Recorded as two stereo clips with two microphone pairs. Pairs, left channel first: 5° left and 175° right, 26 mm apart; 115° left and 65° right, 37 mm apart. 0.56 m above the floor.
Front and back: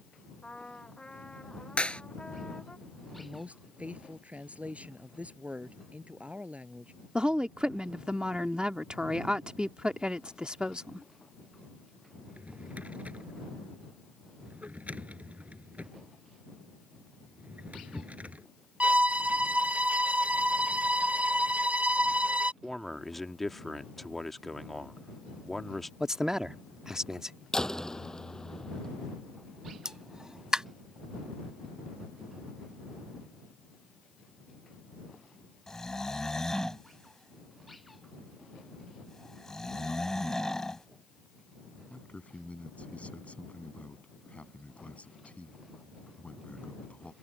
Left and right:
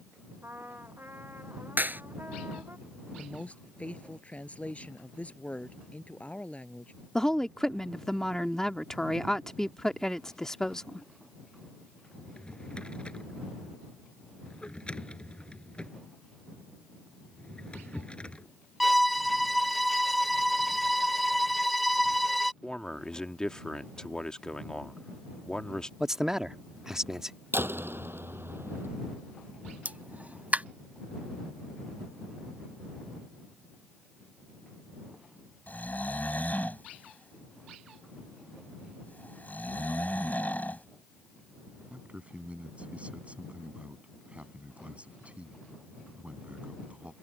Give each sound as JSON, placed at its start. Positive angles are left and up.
{"t": 0.4, "sound": "a trumpet", "azimuth_deg": -45}
{"t": 1.8, "sound": "a clap", "azimuth_deg": -30}
{"t": 3.2, "sound": "a woman speaking", "azimuth_deg": 170}
{"t": 7.2, "sound": "a woman speaking", "azimuth_deg": -175}
{"t": 12.2, "sound": "a drawer", "azimuth_deg": 175}
{"t": 18.8, "sound": "a violin", "azimuth_deg": -155}
{"t": 22.6, "sound": "a man speaking", "azimuth_deg": 85}
{"t": 26.0, "sound": "a man speaking", "azimuth_deg": -130}
{"t": 27.5, "sound": "a door slam", "azimuth_deg": -60}
{"t": 29.9, "sound": "a pop", "azimuth_deg": -110}
{"t": 35.7, "sound": "snoring", "azimuth_deg": 75}
{"t": 41.9, "sound": "a man speaking", "azimuth_deg": -10}